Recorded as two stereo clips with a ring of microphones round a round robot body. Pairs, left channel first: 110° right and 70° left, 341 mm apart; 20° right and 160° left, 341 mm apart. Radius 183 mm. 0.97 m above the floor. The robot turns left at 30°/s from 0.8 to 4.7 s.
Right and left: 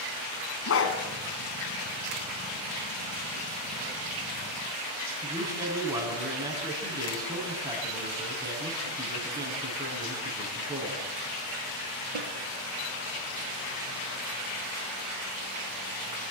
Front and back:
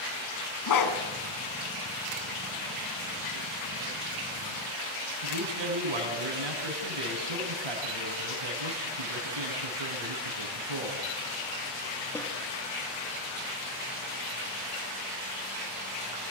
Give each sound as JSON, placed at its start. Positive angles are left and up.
{"t": 0.7, "sound": "a dog barking", "azimuth_deg": -60, "distance_m": 3.5}
{"t": 5.2, "sound": "a man speaking", "azimuth_deg": 145, "distance_m": 7.5}
{"t": 12.2, "sound": "a snare drum", "azimuth_deg": 60, "distance_m": 4.5}